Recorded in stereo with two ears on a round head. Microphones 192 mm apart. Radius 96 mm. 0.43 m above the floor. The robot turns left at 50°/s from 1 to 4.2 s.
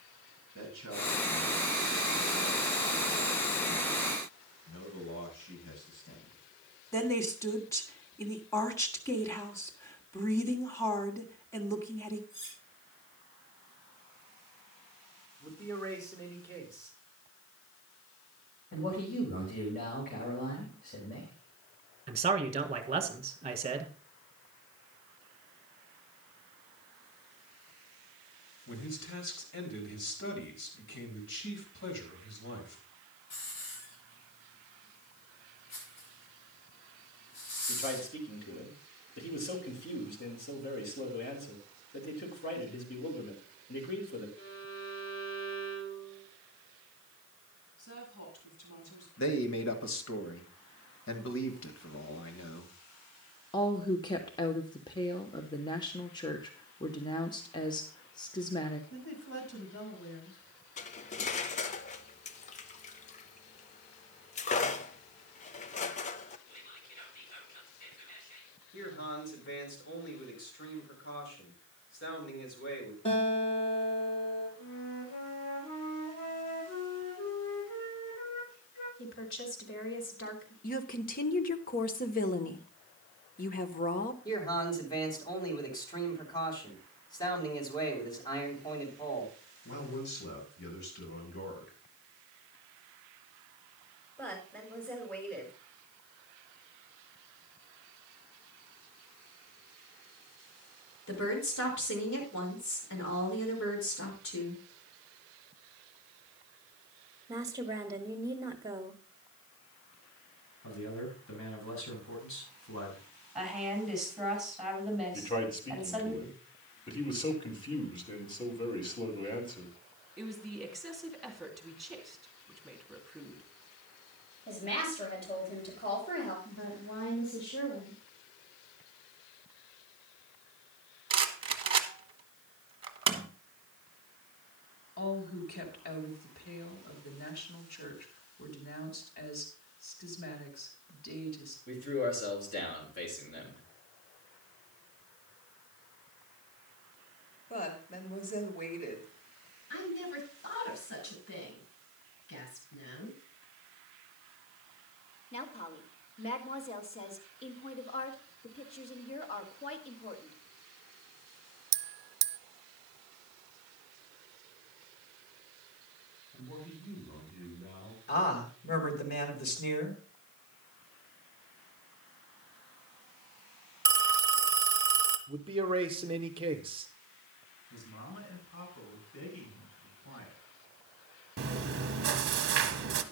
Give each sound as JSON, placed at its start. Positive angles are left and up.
{"t": 0.6, "sound": "a man speaking", "azimuth_deg": -105, "distance_m": 9.0}
{"t": 6.9, "sound": "a woman speaking", "side_deg": 15, "distance_m": 1.5}
{"t": 12.3, "sound": "cutlery clinking", "side_deg": 35, "distance_m": 4.5}
{"t": 15.4, "sound": "a man speaking", "side_deg": 15, "distance_m": 4.0}
{"t": 18.7, "sound": "a man speaking", "side_deg": 45, "distance_m": 3.0}
{"t": 22.1, "sound": "a man speaking", "side_deg": -30, "distance_m": 1.6}
{"t": 28.7, "sound": "a man speaking", "side_deg": 60, "distance_m": 4.5}
{"t": 33.3, "sound": "a hiss", "side_deg": 85, "distance_m": 6.0}
{"t": 37.7, "sound": "a man speaking", "side_deg": 50, "distance_m": 4.5}
{"t": 44.4, "sound": "a violin", "side_deg": 50, "distance_m": 3.5}
{"t": 47.8, "sound": "a woman speaking", "side_deg": 80, "distance_m": 9.5}
{"t": 49.2, "sound": "a man speaking", "side_deg": 65, "distance_m": 1.8}
{"t": 53.5, "sound": "a woman speaking", "side_deg": 20, "distance_m": 0.9}
{"t": 58.9, "sound": "a woman speaking", "side_deg": 70, "distance_m": 5.5}
{"t": 60.8, "sound": "cutlery clinking", "side_deg": 35, "distance_m": 0.6}
{"t": 66.5, "sound": "whispering", "side_deg": 40, "distance_m": 4.0}
{"t": 68.7, "sound": "a man speaking", "side_deg": 65, "distance_m": 5.0}
{"t": 73.0, "sound": "a guitar", "side_deg": 30, "distance_m": 5.5}
{"t": 74.6, "sound": "a flute", "side_deg": 85, "distance_m": 6.5}
{"t": 79.0, "sound": "a woman speaking", "side_deg": 65, "distance_m": 3.0}
{"t": 80.6, "sound": "a woman speaking", "side_deg": 40, "distance_m": 1.1}
{"t": 84.2, "sound": "a man speaking", "side_deg": 20, "distance_m": 3.0}
{"t": 89.7, "sound": "a man speaking", "side_deg": 50, "distance_m": 7.5}
{"t": 94.2, "sound": "a woman speaking", "side_deg": 5, "distance_m": 5.0}
{"t": 101.1, "sound": "a woman speaking", "side_deg": 70, "distance_m": 5.5}
{"t": 107.3, "sound": "a woman speaking", "side_deg": -15, "distance_m": 1.6}
{"t": 110.6, "sound": "a man speaking", "side_deg": 70, "distance_m": 6.5}
{"t": 113.3, "sound": "a woman speaking", "side_deg": -5, "distance_m": 5.5}
{"t": 115.1, "sound": "a man speaking", "side_deg": 25, "distance_m": 2.5}
{"t": 120.2, "sound": "a woman speaking", "side_deg": 0, "distance_m": 3.0}
{"t": 124.5, "sound": "a woman speaking", "side_deg": 30, "distance_m": 7.0}
{"t": 126.5, "sound": "a woman speaking", "side_deg": 65, "distance_m": 3.5}
{"t": 131.1, "sound": "a rattle", "side_deg": -25, "distance_m": 1.2}
{"t": 135.0, "sound": "a woman speaking", "side_deg": 50, "distance_m": 3.0}
{"t": 141.7, "sound": "a man speaking", "side_deg": 45, "distance_m": 5.0}
{"t": 147.5, "sound": "a woman speaking", "side_deg": 40, "distance_m": 3.0}
{"t": 149.7, "sound": "a woman speaking", "side_deg": 70, "distance_m": 7.5}
{"t": 155.3, "sound": "a woman speaking", "side_deg": 30, "distance_m": 1.8}
{"t": 161.7, "sound": "a bell", "side_deg": -50, "distance_m": 0.5}
{"t": 166.3, "sound": "a man speaking", "side_deg": 20, "distance_m": 6.5}
{"t": 168.1, "sound": "a man speaking", "side_deg": 45, "distance_m": 3.0}
{"t": 173.8, "sound": "a phone ringing", "side_deg": -15, "distance_m": 1.0}
{"t": 175.3, "sound": "a man speaking", "side_deg": -25, "distance_m": 0.9}
{"t": 177.7, "sound": "a man speaking", "side_deg": 80, "distance_m": 6.0}
{"t": 181.4, "sound": "chewing", "side_deg": -55, "distance_m": 0.9}